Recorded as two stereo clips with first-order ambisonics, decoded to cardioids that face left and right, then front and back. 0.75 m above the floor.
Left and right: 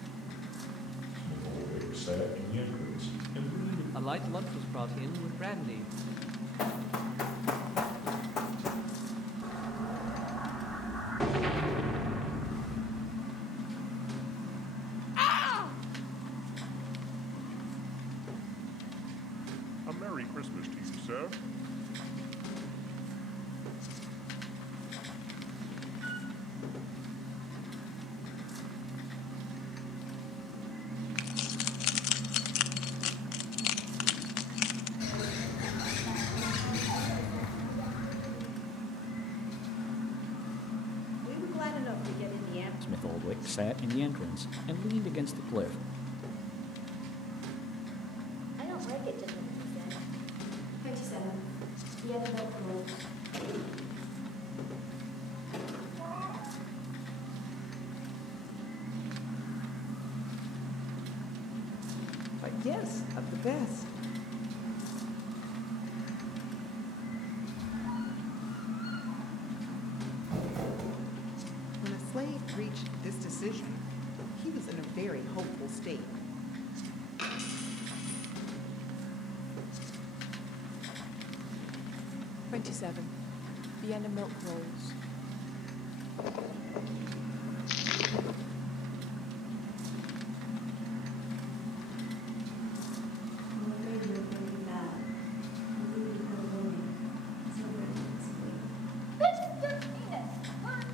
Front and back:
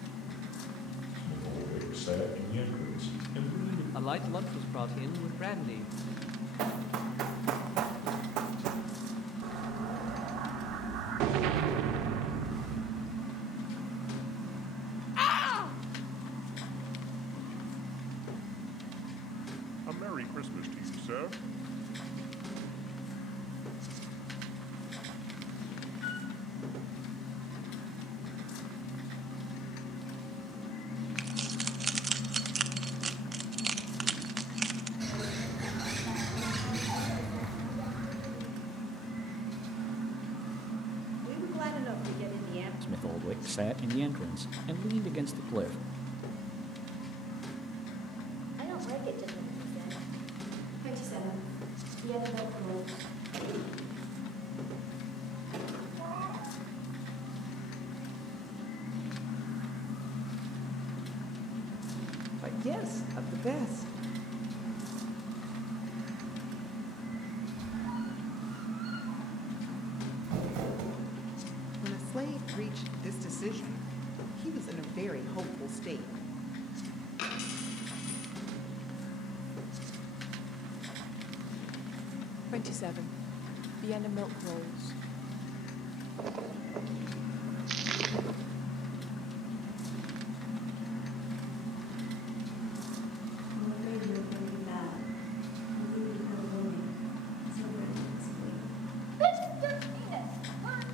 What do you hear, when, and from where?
1.2 s a man speaking: 25° left, 4.5 m; by 3.8 s 35° left, 3 m
3.9 s a man speaking: straight ahead, 0.9 m
6.6 s running footsteps: 145° left, 3 m; by 8.8 s 155° left, 1.5 m
9.4 s an explosion: 175° left, 2 m
15.2 s a scream: 55° left, 1.3 m
19.9 s a man speaking: 150° right, 0.7 m
26.0 s a flute: 25° left, 5 m
31.2 s keys jangling: 110° left, 0.7 m
35.0 s a bird: 100° left, 2 m
41.2 s a woman speaking: 140° left, 2.5 m
42.8 s a man speaking: 120° left, 0.6 m
48.6 s a woman speaking: 155° right, 2.5 m
50.8 s a woman speaking: 155° left, 7.5 m
53.3 s a gunshot: 135° left, 9.5 m
56.0 s a cat meowing: 160° right, 1.3 m
62.4 s a woman speaking: 105° left, 0.9 m
67.5 s a squeak: 140° left, 9.5 m
70.2 s crumpling: 165° right, 4 m
71.8 s a woman speaking: 90° left, 1.0 m
77.2 s a dropped coin: 30° left, 9.5 m
82.5 s a woman speaking: 35° left, 0.5 m
86.2 s a splash: 120° left, 0.7 m
93.5 s a woman speaking: 20° left, 7 m
99.2 s a shout: 175° left, 2 m